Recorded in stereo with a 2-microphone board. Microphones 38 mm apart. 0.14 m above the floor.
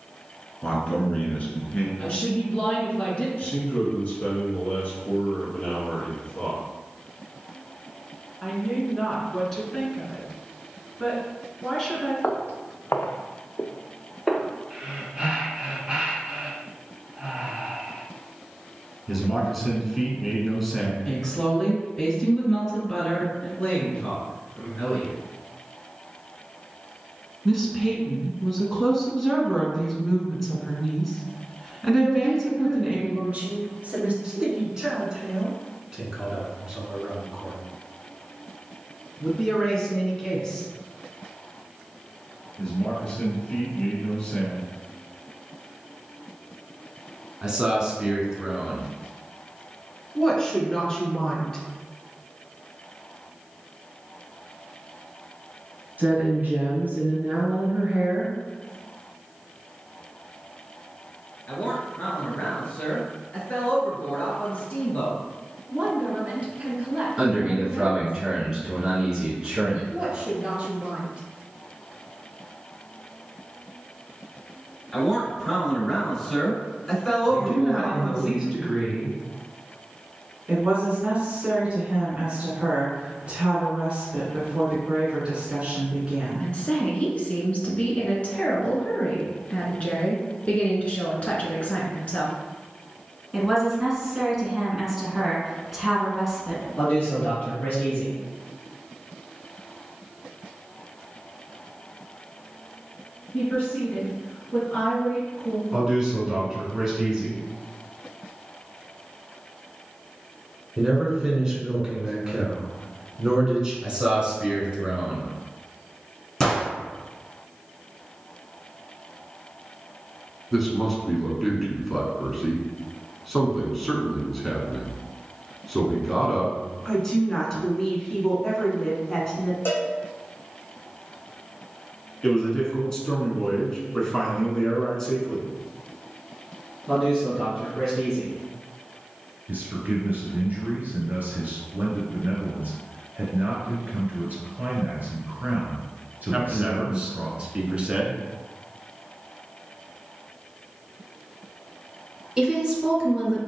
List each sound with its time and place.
0.6 s a man speaking: 25° left (ahead or behind), 1.2 m; by 1.9 s 45° left (ahead or behind), 1.4 m
2.0 s a woman speaking: 35° left (ahead or behind), 1.6 m
3.4 s a man speaking: 40° left (ahead or behind), 1.5 m
8.4 s a woman speaking: 15° left (ahead or behind), 1.2 m
12.2 s footsteps: 55° left (ahead or behind), 1.1 m; by 14.4 s 5° left (ahead or behind), 0.9 m
14.7 s breathing: 15° right (ahead or behind), 1.4 m
19.1 s a man speaking: centre (ahead or behind), 1.1 m
21.1 s a woman speaking: 10° left (ahead or behind), 1.8 m
23.6 s a man speaking: 35° left (ahead or behind), 1.5 m
27.4 s a woman speaking: 5° left (ahead or behind), 1.1 m
32.0 s a woman speaking: 35° right (ahead or behind), 1.8 m
34.2 s a man speaking: 20° right (ahead or behind), 1.3 m
39.2 s a man speaking: 20° left (ahead or behind), 1.1 m
42.6 s a man speaking: 20° left (ahead or behind), 1.8 m
47.4 s a man speaking: 20° right (ahead or behind), 1.0 m
50.1 s a woman speaking: 15° left (ahead or behind), 1.4 m
56.0 s a woman speaking: 50° right (ahead or behind), 1.8 m
61.5 s a man speaking: 50° left (ahead or behind), 1.8 m
65.7 s a woman speaking: 40° right (ahead or behind), 1.4 m
67.2 s a man speaking: 15° right (ahead or behind), 1.3 m
69.9 s a woman speaking: 25° right (ahead or behind), 1.9 m
74.9 s a man speaking: 20° left (ahead or behind), 1.9 m
77.3 s a man speaking: 15° right (ahead or behind), 1.7 m
80.5 s a woman speaking: 30° right (ahead or behind), 1.4 m
86.4 s a woman speaking: 40° left (ahead or behind), 1.4 m
93.3 s a woman speaking: 5° right (ahead or behind), 1.6 m
96.8 s a man speaking: 50° left (ahead or behind), 1.9 m
103.3 s a woman speaking: 50° left (ahead or behind), 1.8 m
105.7 s a man speaking: 15° right (ahead or behind), 1.6 m
110.8 s a man speaking: 20° right (ahead or behind), 1.3 m
113.8 s a man speaking: 25° right (ahead or behind), 1.3 m
116.4 s a gunshot: 15° left (ahead or behind), 1.2 m
120.5 s a man speaking: 5° left (ahead or behind), 1.1 m
126.8 s a woman speaking: 15° left (ahead or behind), 1.1 m
129.7 s a cowbell: 75° left (ahead or behind), 1.5 m
132.2 s a man speaking: 15° left (ahead or behind), 1.1 m
136.9 s a man speaking: centre (ahead or behind), 1.7 m
139.5 s a man speaking: 50° right (ahead or behind), 1.7 m
146.3 s a man speaking: 25° right (ahead or behind), 1.2 m
152.4 s a woman speaking: 15° right (ahead or behind), 1.1 m